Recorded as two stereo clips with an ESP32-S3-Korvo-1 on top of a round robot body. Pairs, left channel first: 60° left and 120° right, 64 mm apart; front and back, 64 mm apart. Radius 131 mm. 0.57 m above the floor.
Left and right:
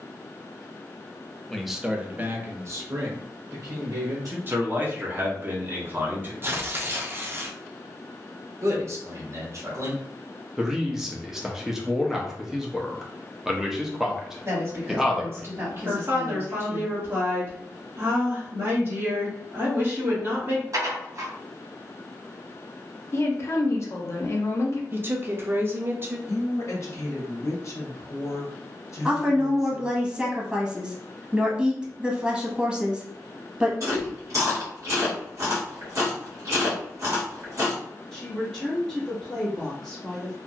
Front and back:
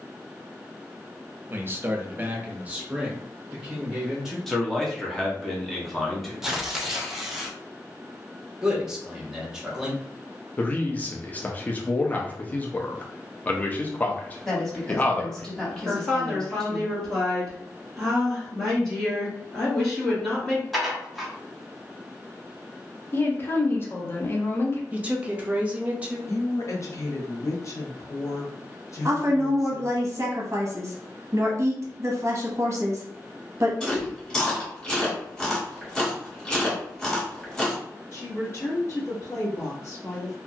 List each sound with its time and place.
1.5 s a man speaking: 140° left, 0.8 m; by 4.4 s 100° right, 1.6 m
4.5 s a man speaking: 85° right, 1.0 m
6.4 s tearing paper: 100° right, 0.9 m
8.6 s a man speaking: 105° right, 1.4 m
10.6 s a man speaking: 45° right, 0.7 m
14.4 s a woman speaking: 80° right, 2.0 m
15.8 s a woman speaking: 75° right, 1.6 m
20.7 s dishes clattering: 90° right, 1.1 m
23.1 s a woman speaking: 40° left, 0.9 m
24.9 s a woman speaking: 125° right, 0.7 m
26.3 s a woman speaking: 30° left, 1.1 m
29.1 s a woman speaking: 170° left, 0.9 m
33.8 s chewing: 80° right, 1.7 m
38.1 s a woman speaking: 20° right, 1.4 m